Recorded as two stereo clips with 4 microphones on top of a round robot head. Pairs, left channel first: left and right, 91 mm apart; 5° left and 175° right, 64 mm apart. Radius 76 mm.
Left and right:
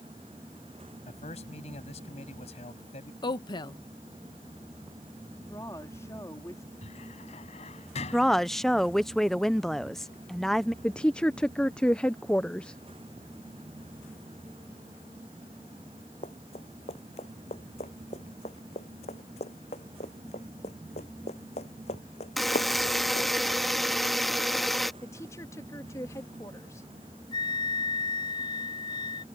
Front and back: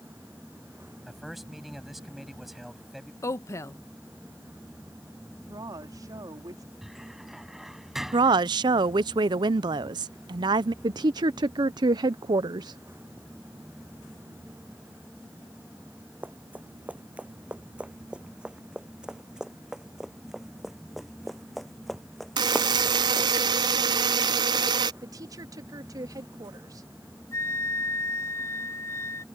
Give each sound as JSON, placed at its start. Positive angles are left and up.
{"t": 1.1, "sound": "a man speaking", "azimuth_deg": 95}
{"t": 3.2, "sound": "a woman speaking", "azimuth_deg": 50}
{"t": 5.5, "sound": "a woman speaking", "azimuth_deg": 155}
{"t": 6.8, "sound": "a cupboard door", "azimuth_deg": 100}
{"t": 8.1, "sound": "a woman speaking", "azimuth_deg": 175}
{"t": 10.8, "sound": "a woman speaking", "azimuth_deg": 170}
{"t": 16.2, "sound": "running footsteps", "azimuth_deg": 120}
{"t": 22.4, "sound": "a buzzer", "azimuth_deg": 180}
{"t": 25.0, "sound": "a woman speaking", "azimuth_deg": 155}
{"t": 27.3, "sound": "a flute", "azimuth_deg": 55}